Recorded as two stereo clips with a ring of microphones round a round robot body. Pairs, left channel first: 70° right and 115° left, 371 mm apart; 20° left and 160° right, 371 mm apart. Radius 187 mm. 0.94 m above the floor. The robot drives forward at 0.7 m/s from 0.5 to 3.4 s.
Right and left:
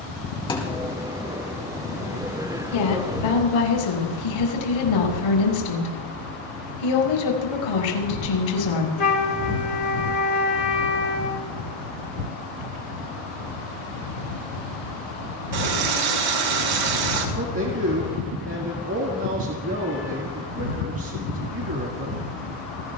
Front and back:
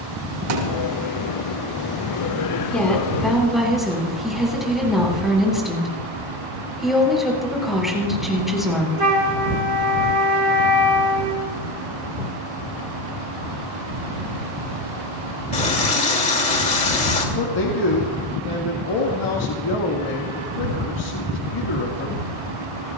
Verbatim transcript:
Yet, bound by his oath, he hesitated not for an instant. He only took the precaution to change his armor. What they do, and if old houses go, a quicker sees either of them,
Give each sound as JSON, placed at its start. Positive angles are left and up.
{"t": 0.5, "sound": "a thud", "azimuth_deg": -145, "distance_m": 3.5}
{"t": 2.7, "sound": "a woman speaking", "azimuth_deg": -65, "distance_m": 6.5}
{"t": 9.0, "sound": "a flute", "azimuth_deg": -110, "distance_m": 2.5}
{"t": 15.5, "sound": "a running tap", "azimuth_deg": 95, "distance_m": 2.5}
{"t": 17.4, "sound": "a man speaking", "azimuth_deg": 55, "distance_m": 1.9}